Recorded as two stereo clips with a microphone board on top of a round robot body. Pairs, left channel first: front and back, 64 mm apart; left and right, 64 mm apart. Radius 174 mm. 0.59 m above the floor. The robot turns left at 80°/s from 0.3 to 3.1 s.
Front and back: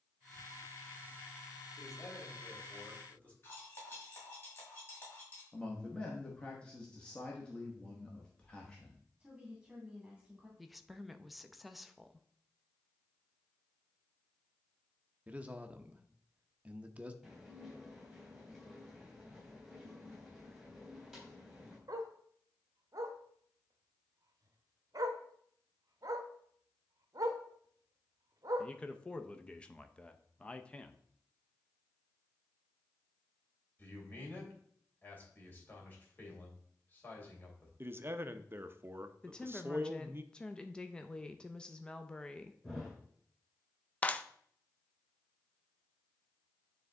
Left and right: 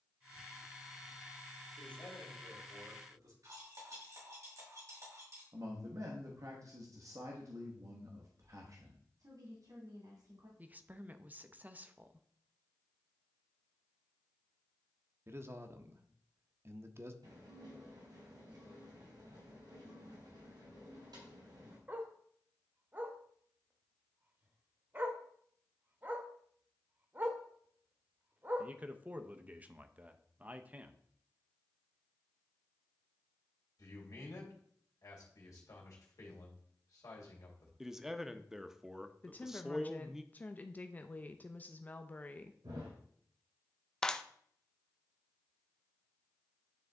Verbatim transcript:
Among the men, the practice is decidedly one of passion. It is autumn, and the desert. He could afford litigation like that. I can't. Do you mean it? Asked the astonished Phelan, sizing up the. It is evident, therefore, The that the timber soil merchant ne- turned indignantly to Missus Melbury.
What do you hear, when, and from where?
1.8 s a man speaking: 40° left, 3 m; by 3.3 s 65° right, 3 m
3.4 s cutlery clinking: 55° right, 3 m
5.5 s a man speaking: 70° right, 1.3 m
9.2 s a woman speaking: 95° right, 2.5 m
10.6 s a woman speaking: 95° right, 0.8 m
15.3 s a man speaking: 120° right, 0.9 m
17.2 s dishes clattering: 90° right, 3 m
21.9 s a dog barking: 150° right, 0.7 m
28.6 s a man speaking: 55° right, 0.8 m
33.8 s a man speaking: 60° left, 2.5 m
37.8 s a man speaking: 170° right, 0.7 m
39.2 s a woman speaking: 60° left, 0.7 m
42.6 s a thud: 85° right, 2.5 m
44.0 s a clap: 25° left, 0.7 m